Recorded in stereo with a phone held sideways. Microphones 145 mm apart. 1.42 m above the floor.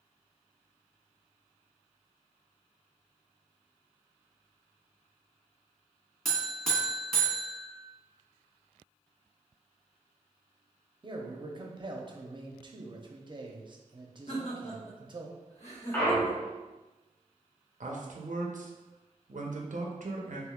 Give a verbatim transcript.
Here we were compelled to remain two or three days in a dismal camp until... Afterwards, when the doctor and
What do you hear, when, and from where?
6.2 s a buzzer: centre (ahead or behind), 1.0 m
11.0 s a man speaking: 35° right (ahead or behind), 0.5 m
14.3 s laughter: 55° left (ahead or behind), 1.2 m
15.9 s a clunk: 15° left (ahead or behind), 0.9 m
17.8 s a man speaking: 70° right (ahead or behind), 0.6 m